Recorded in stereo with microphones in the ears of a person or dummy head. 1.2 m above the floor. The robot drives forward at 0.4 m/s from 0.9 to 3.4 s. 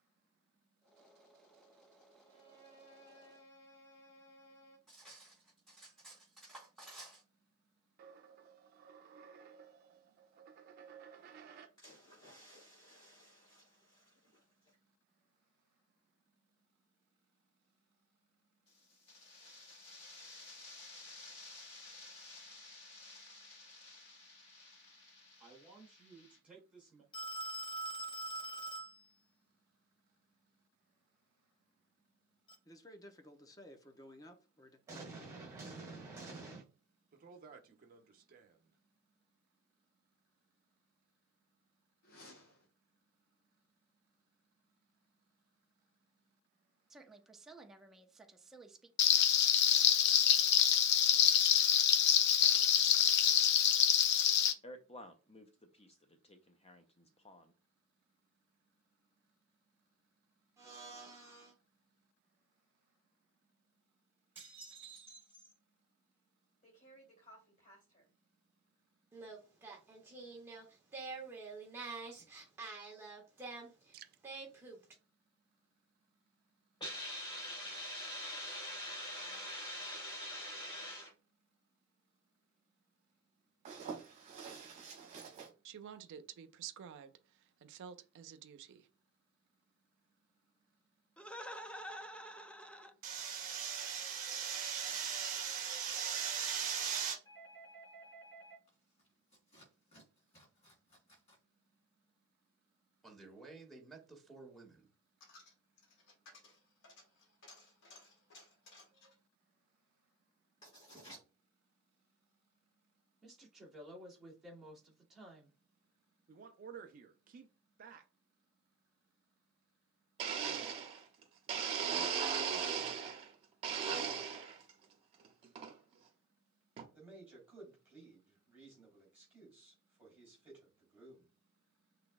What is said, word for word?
I want you to take this me- It is very difficult to say if we're going up or down. But all that you can understand. Certainly Priscilla never made such a silly speech. Eric Blount moved the piece that had taken Harrington's pawn. They carried the coffee past her. Luca and Tino, they're really nice. I love them. They pooped. She wanted it to be prescribed and felt as a duty. On their way, they met the four women. Mister Travilla was with them most of the time. We want order here. Keep back. The Major could plead reasonable excuse for his fit of the gloom.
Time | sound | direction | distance
2.2 | a violin | 25° left (ahead or behind) | 3 m
4.9 | cutlery clinking | centre (ahead or behind) | 3.5 m
8.0 | a dropped coin | 50° right (ahead or behind) | 0.8 m
11.8 | a splash | 20° left (ahead or behind) | 3.5 m
18.7 | keys jangling | 40° left (ahead or behind) | 1.9 m
25.4 | a man speaking | 5° right (ahead or behind) | 3 m
27.1 | a phone ringing | 30° left (ahead or behind) | 1.0 m
32.6 | a man speaking | 25° left (ahead or behind) | 0.7 m
34.9 | an explosion | 20° right (ahead or behind) | 2 m
37.1 | a man speaking | 40° right (ahead or behind) | 1.0 m
42.0 | a whoosh | 50° left (ahead or behind) | 1.1 m
46.9 | a woman speaking | centre (ahead or behind) | 0.8 m
49.0 | frying | 65° left (ahead or behind) | 0.8 m
54.6 | a man speaking | 30° left (ahead or behind) | 0.6 m
60.6 | a blender | 15° right (ahead or behind) | 1.5 m
64.3 | dishes clattering | 10° right (ahead or behind) | 3.5 m
66.6 | a woman speaking | 35° left (ahead or behind) | 2.5 m
69.1 | singing | 10° right (ahead or behind) | 1.3 m
73.9 | dripping | 50° right (ahead or behind) | 0.6 m
76.8 | a hiss | 20° left (ahead or behind) | 4 m
83.7 | a zipper | 40° right (ahead or behind) | 1.5 m
85.7 | a woman speaking | 65° right (ahead or behind) | 0.8 m
91.2 | laughter | 10° left (ahead or behind) | 0.6 m
93.0 | hammering | 45° right (ahead or behind) | 1.1 m
97.2 | a doorbell | 15° left (ahead or behind) | 3 m
98.7 | tearing paper | 30° left (ahead or behind) | 2.5 m
103.0 | a man speaking | 5° left (ahead or behind) | 1.7 m
105.2 | a dropped coin | 60° left (ahead or behind) | 1.7 m
110.6 | writing | 25° left (ahead or behind) | 3 m
113.2 | a woman speaking | centre (ahead or behind) | 2.5 m
116.3 | a man speaking | 40° right (ahead or behind) | 0.6 m
120.2 | a blender | 35° right (ahead or behind) | 1.1 m
126.9 | a man speaking | 10° right (ahead or behind) | 3.5 m